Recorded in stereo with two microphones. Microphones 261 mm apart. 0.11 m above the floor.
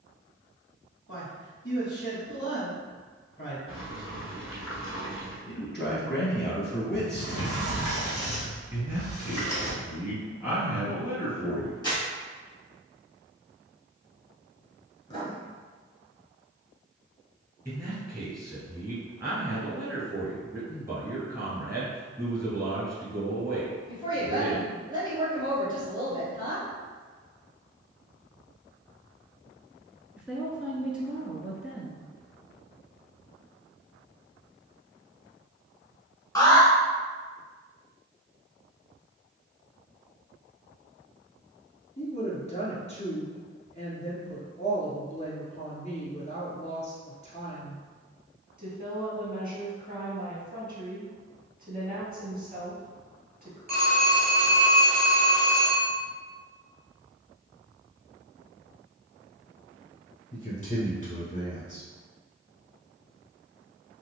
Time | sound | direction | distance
1.1 | a man speaking | 45° left (ahead or behind) | 1.8 m
3.7 | boiling | 55° left (ahead or behind) | 1.4 m
5.5 | a man speaking | 45° left (ahead or behind) | 1.5 m
6.9 | a sliding door | 60° left (ahead or behind) | 1.4 m
8.7 | a man speaking | 10° right (ahead or behind) | 1.7 m
11.8 | crumpling | 15° left (ahead or behind) | 1.8 m
15.1 | writing | 20° left (ahead or behind) | 1.3 m
17.6 | a man speaking | 10° right (ahead or behind) | 1.5 m
23.9 | a woman speaking | 15° right (ahead or behind) | 1.8 m
30.2 | a woman speaking | 5° right (ahead or behind) | 1.1 m
36.4 | an alarm | 10° left (ahead or behind) | 1.4 m
42.0 | a woman speaking | 25° left (ahead or behind) | 1.6 m
48.6 | a woman speaking | 35° right (ahead or behind) | 1.7 m
53.7 | a phone ringing | 35° right (ahead or behind) | 1.2 m
60.3 | a man speaking | 30° left (ahead or behind) | 1.4 m